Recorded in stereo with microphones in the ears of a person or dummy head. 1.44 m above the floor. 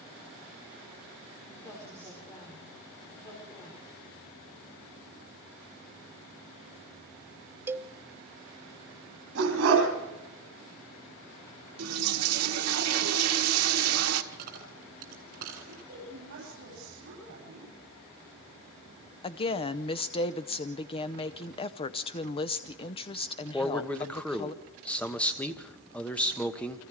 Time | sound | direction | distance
1.5 | a woman speaking | 25° left (ahead or behind) | 5.5 m
7.7 | a cowbell | 15° right (ahead or behind) | 0.7 m
9.3 | a dog barking | 75° right (ahead or behind) | 4 m
11.8 | a toilet flushing | 80° right | 1.7 m
14.3 | a dropped coin | 55° right (ahead or behind) | 2.5 m
15.6 | a woman speaking | 65° right (ahead or behind) | 8.5 m
19.2 | a woman speaking | 30° left (ahead or behind) | 0.7 m
23.5 | a man speaking | 10° left (ahead or behind) | 1.3 m